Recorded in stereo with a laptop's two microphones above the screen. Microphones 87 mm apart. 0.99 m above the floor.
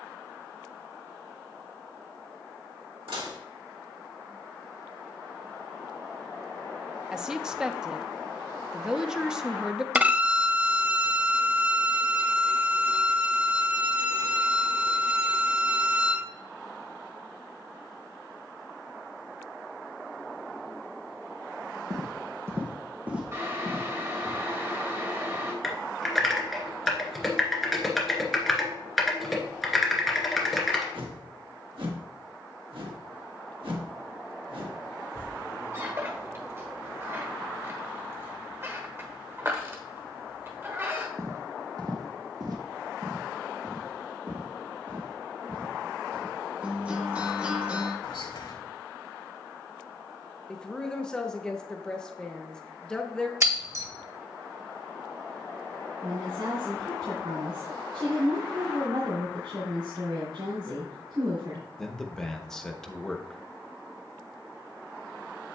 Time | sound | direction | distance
3.1 | dishes clattering | 90° right | 2.5 m
7.1 | a woman speaking | 10° right (ahead or behind) | 0.7 m
9.9 | a violin | 15° right (ahead or behind) | 0.6 m
21.9 | footsteps | 45° right (ahead or behind) | 2 m
23.3 | boiling | 30° right (ahead or behind) | 1.9 m
25.6 | typing on a keyboard | centre (ahead or behind) | 2 m
30.9 | a whoosh | 80° right | 1.4 m
35.1 | a squeak | 30° right (ahead or behind) | 1.0 m
41.2 | footsteps | 35° right (ahead or behind) | 1.2 m
46.6 | a guitar | 15° right (ahead or behind) | 3 m
48.0 | whispering | 70° left (ahead or behind) | 2 m
50.5 | a woman speaking | 10° left (ahead or behind) | 0.8 m
53.4 | breaking glass | 35° right (ahead or behind) | 1.6 m
56.0 | a woman speaking | 70° right (ahead or behind) | 3 m
61.8 | a man speaking | 5° left (ahead or behind) | 0.7 m